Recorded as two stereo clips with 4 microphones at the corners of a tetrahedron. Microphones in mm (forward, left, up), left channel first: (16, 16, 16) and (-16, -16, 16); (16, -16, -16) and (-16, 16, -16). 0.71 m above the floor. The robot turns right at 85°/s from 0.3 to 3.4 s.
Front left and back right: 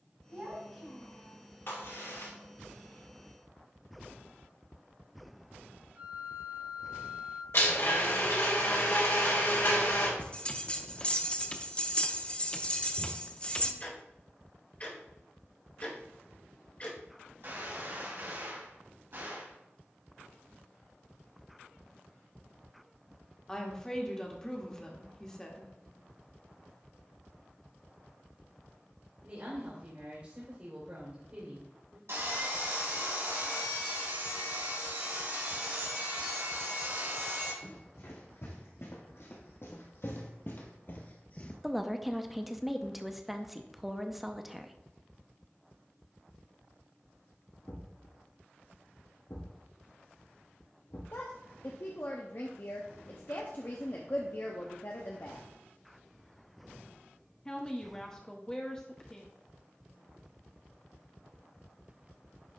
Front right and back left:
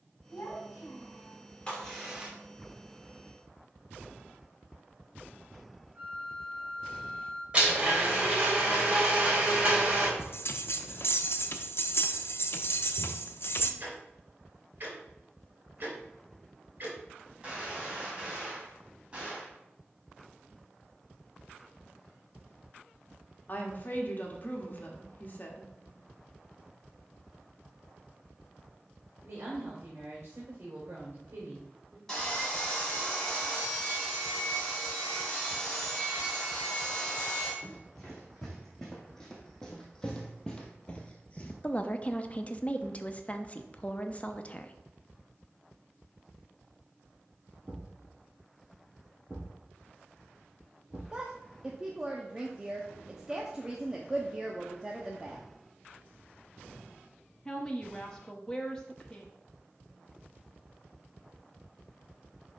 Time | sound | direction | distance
0.3 | a child speaking | 80° right | 3 m
1.7 | a crack | 20° left | 2.5 m
6.0 | a flute | straight behind | 2.5 m
7.5 | a blender | 70° left | 2.5 m
10.2 | a bell | 20° right | 0.6 m
13.8 | ticking | 95° left | 2.5 m
17.4 | a gunshot | 160° right | 3 m
23.5 | a woman speaking | 25° right | 1.4 m
29.2 | a woman speaking | 170° left | 2.5 m
32.1 | sawing | 130° right | 2.5 m
37.6 | running footsteps | 40° left | 3 m
41.6 | a woman speaking | 50° right | 0.6 m
47.7 | a thud | 75° left | 3 m
51.1 | a woman speaking | 65° left | 0.7 m
57.5 | a woman speaking | straight ahead | 0.7 m